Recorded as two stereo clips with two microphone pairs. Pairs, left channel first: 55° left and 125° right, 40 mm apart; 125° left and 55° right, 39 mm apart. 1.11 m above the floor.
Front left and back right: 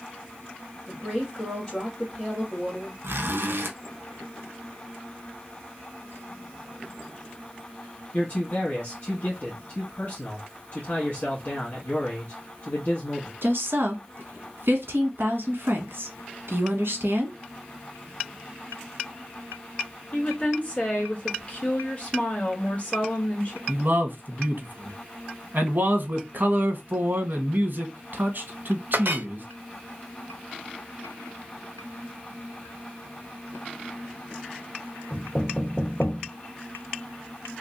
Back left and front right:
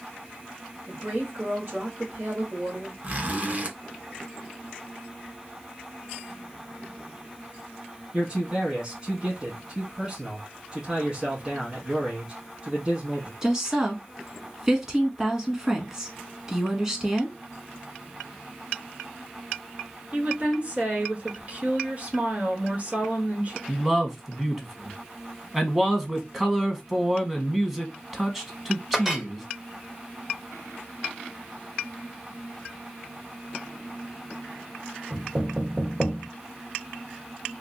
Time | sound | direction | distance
0.9 | a woman speaking | 25° right | 1.6 m
3.0 | a zipper | 110° right | 0.7 m
8.1 | a man speaking | 10° left | 1.2 m
13.4 | a woman speaking | 130° right | 1.3 m
20.1 | a woman speaking | straight ahead | 2.0 m
23.7 | a man speaking | 135° right | 1.1 m
28.9 | a clink | 130° right | 0.7 m
35.1 | knocking | 25° right | 1.8 m